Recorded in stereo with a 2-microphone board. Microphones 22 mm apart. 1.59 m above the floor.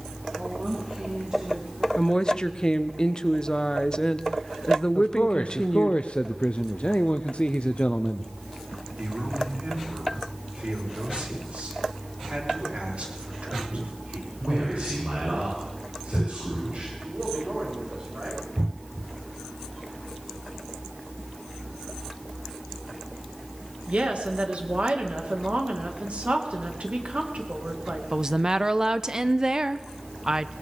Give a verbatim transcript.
A moisture came into his eyes, and as the whipping of course, continued... Of course, said the prisoners. Anyone can see he's a gentleman. The Roman Emperor, Theodosius, had to ask for terms of peace. Where is he, my lord? Said Scrooge. You will be going with us, right? Yes, and that is wide enough and long enough and soft enough to be comfortable, replied. But was the matter allowed to end there? I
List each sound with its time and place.
0.4 s a woman speaking: 40° right (ahead or behind), 3.5 m
2.0 s a woman speaking: 35° left (ahead or behind), 0.8 m
5.0 s a man speaking: 65° left (ahead or behind), 0.5 m
9.0 s a man speaking: 85° right, 3.5 m
14.4 s a man speaking: 80° right, 7 m
17.0 s a man speaking: 55° right (ahead or behind), 7.5 m
23.9 s a woman speaking: 75° right (ahead or behind), 1.9 m
28.1 s a woman speaking: 30° right (ahead or behind), 0.5 m